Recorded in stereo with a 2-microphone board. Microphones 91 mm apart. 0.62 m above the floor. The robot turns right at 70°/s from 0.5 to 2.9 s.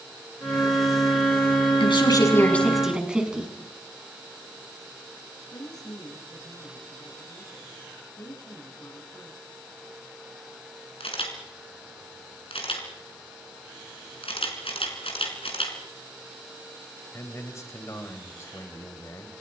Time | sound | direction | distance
1.8 | a woman speaking | 115° left | 6.5 m
5.5 | a woman speaking | 45° left (ahead or behind) | 9 m
11.0 | a camera shutter | 80° left | 4 m
17.1 | a man speaking | 30° left (ahead or behind) | 4 m